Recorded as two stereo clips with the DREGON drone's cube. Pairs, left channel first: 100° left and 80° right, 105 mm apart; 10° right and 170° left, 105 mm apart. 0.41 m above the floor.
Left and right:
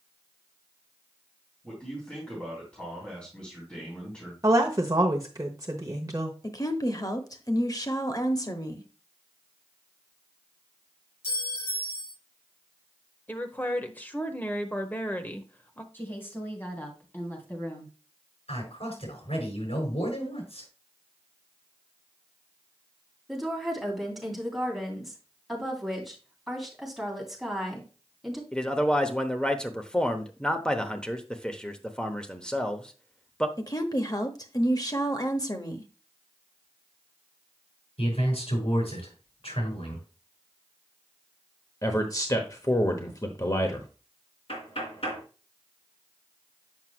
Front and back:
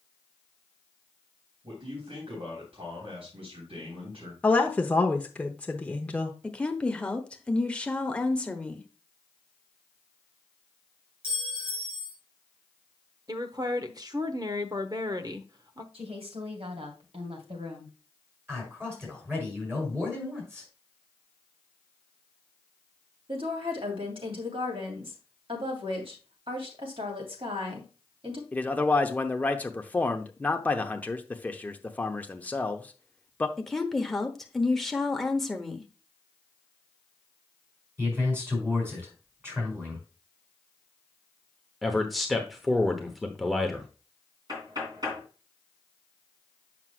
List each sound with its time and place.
1.6 s a man speaking: straight behind, 3.5 m
4.4 s a woman speaking: 80° right, 0.8 m
6.4 s a woman speaking: 65° left, 1.1 m
11.2 s a clink: 135° left, 5 m
13.3 s a woman speaking: 160° left, 0.9 m
15.9 s a woman speaking: 170° left, 2.5 m
18.5 s a man speaking: 105° left, 6 m
23.3 s a woman speaking: 170° right, 3 m
28.5 s a man speaking: 35° left, 0.8 m
33.6 s a woman speaking: 75° left, 1.0 m
38.0 s a man speaking: 105° left, 5 m
41.8 s a man speaking: 80° left, 0.9 m
44.5 s knocking: 120° left, 3 m